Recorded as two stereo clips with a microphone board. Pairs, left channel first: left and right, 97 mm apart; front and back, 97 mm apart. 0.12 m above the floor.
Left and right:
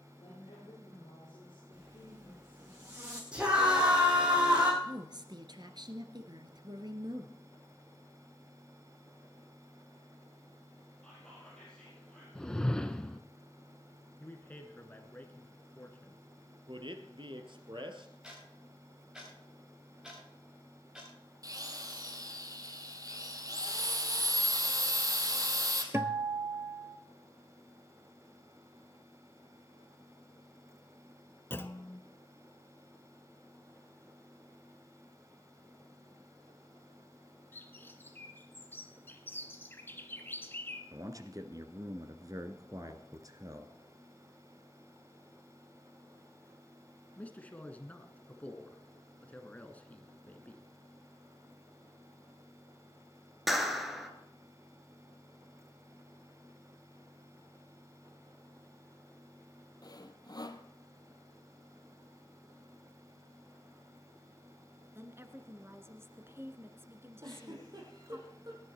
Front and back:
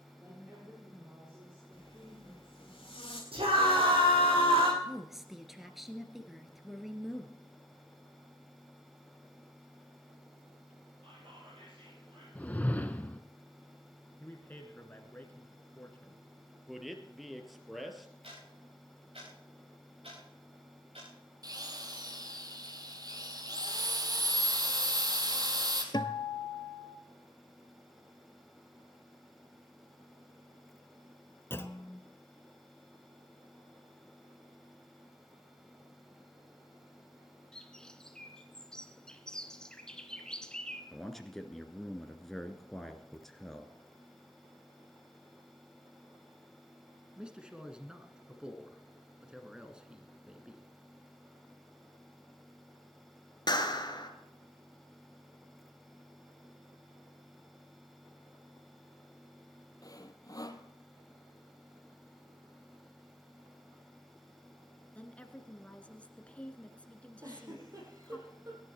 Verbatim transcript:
Moose, the attraction of the earth, were removed. He repaid her by breaking her fortune. Could it be expressed? I want you to get me a room at a very quiet hotel. Mister Shaw is not a bore, whatever else he may be. Then everything rises, the pavements begin to seem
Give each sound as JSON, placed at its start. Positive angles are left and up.
{"t": 0.2, "sound": "a woman speaking", "azimuth_deg": 115, "distance_m": 8.5}
{"t": 1.7, "sound": "a zipper", "azimuth_deg": -30, "distance_m": 5.0}
{"t": 3.3, "sound": "a scream", "azimuth_deg": -170, "distance_m": 6.0}
{"t": 4.8, "sound": "a woman speaking", "azimuth_deg": -95, "distance_m": 1.6}
{"t": 11.0, "sound": "whispering", "azimuth_deg": 170, "distance_m": 4.0}
{"t": 12.3, "sound": "a whoosh", "azimuth_deg": 25, "distance_m": 0.8}
{"t": 14.2, "sound": "a man speaking", "azimuth_deg": 45, "distance_m": 1.3}
{"t": 16.7, "sound": "a man speaking", "azimuth_deg": -90, "distance_m": 2.5}
{"t": 18.2, "sound": "ticking", "azimuth_deg": -175, "distance_m": 6.0}
{"t": 21.4, "sound": "a drill", "azimuth_deg": -135, "distance_m": 2.0}
{"t": 25.9, "sound": "a guitar", "azimuth_deg": -30, "distance_m": 1.0}
{"t": 31.5, "sound": "a clunk", "azimuth_deg": 45, "distance_m": 0.9}
{"t": 37.5, "sound": "a bird", "azimuth_deg": 70, "distance_m": 1.2}
{"t": 40.9, "sound": "a man speaking", "azimuth_deg": -85, "distance_m": 1.3}
{"t": 47.2, "sound": "a man speaking", "azimuth_deg": 120, "distance_m": 1.3}
{"t": 53.5, "sound": "a clap", "azimuth_deg": 0, "distance_m": 1.8}
{"t": 59.8, "sound": "sawing", "azimuth_deg": 45, "distance_m": 1.3}
{"t": 65.0, "sound": "a woman speaking", "azimuth_deg": -65, "distance_m": 1.2}
{"t": 67.2, "sound": "a giggle", "azimuth_deg": -130, "distance_m": 4.5}